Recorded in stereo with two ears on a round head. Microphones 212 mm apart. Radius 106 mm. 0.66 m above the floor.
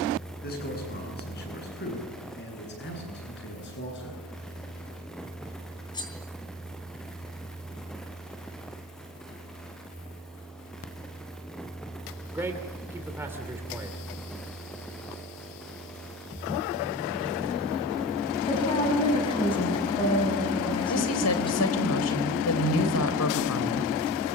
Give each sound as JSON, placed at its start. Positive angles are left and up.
{"t": 0.4, "sound": "a man speaking", "side_deg": 40, "distance_m": 10.0}
{"t": 5.9, "sound": "cutlery clinking", "side_deg": 20, "distance_m": 6.0}
{"t": 12.3, "sound": "a man speaking", "side_deg": -10, "distance_m": 2.5}
{"t": 18.5, "sound": "a woman speaking", "side_deg": 20, "distance_m": 5.5}
{"t": 20.9, "sound": "a woman speaking", "side_deg": 70, "distance_m": 4.0}